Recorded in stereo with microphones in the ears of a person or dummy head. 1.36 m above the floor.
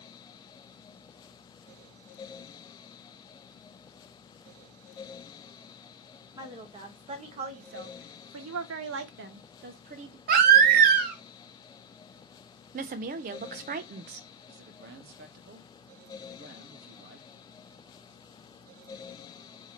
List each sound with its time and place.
6.3 s a woman speaking: 30° right (ahead or behind), 1.3 m; by 10.2 s 35° right (ahead or behind), 1.2 m
10.3 s a baby crying: 55° right (ahead or behind), 0.6 m
12.7 s a woman speaking: 40° right (ahead or behind), 0.6 m
14.5 s a man speaking: 50° right (ahead or behind), 1.0 m